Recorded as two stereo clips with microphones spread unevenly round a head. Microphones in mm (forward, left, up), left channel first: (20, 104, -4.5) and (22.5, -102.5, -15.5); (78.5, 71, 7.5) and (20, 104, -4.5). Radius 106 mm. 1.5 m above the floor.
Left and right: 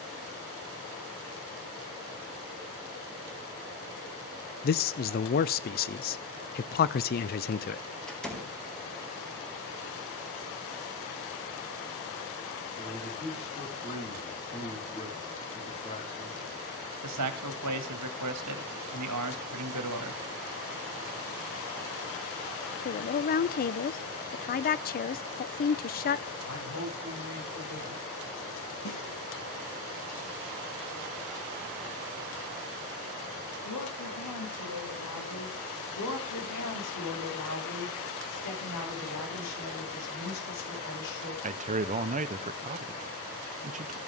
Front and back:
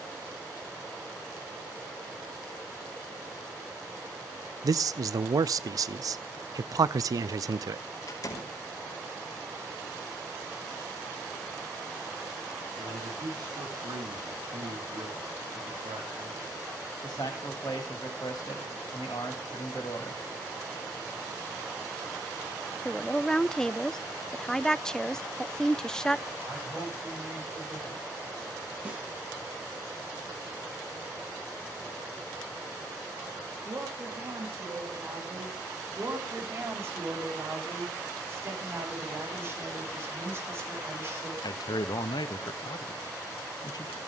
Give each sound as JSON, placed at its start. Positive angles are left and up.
{"t": 4.6, "sound": "a man speaking", "azimuth_deg": 140, "distance_m": 0.5}
{"t": 8.1, "sound": "a door slam", "azimuth_deg": 5, "distance_m": 3.5}
{"t": 12.8, "sound": "a man speaking", "azimuth_deg": 155, "distance_m": 3.5}
{"t": 17.0, "sound": "a man speaking", "azimuth_deg": -95, "distance_m": 1.9}
{"t": 22.9, "sound": "a woman speaking", "azimuth_deg": 45, "distance_m": 0.6}
{"t": 26.4, "sound": "a man speaking", "azimuth_deg": 85, "distance_m": 10.0}
{"t": 28.9, "sound": "a snare drum", "azimuth_deg": 80, "distance_m": 6.0}
{"t": 33.6, "sound": "a woman speaking", "azimuth_deg": 95, "distance_m": 3.5}
{"t": 36.0, "sound": "a woman speaking", "azimuth_deg": 100, "distance_m": 4.0}
{"t": 41.4, "sound": "a man speaking", "azimuth_deg": -35, "distance_m": 0.6}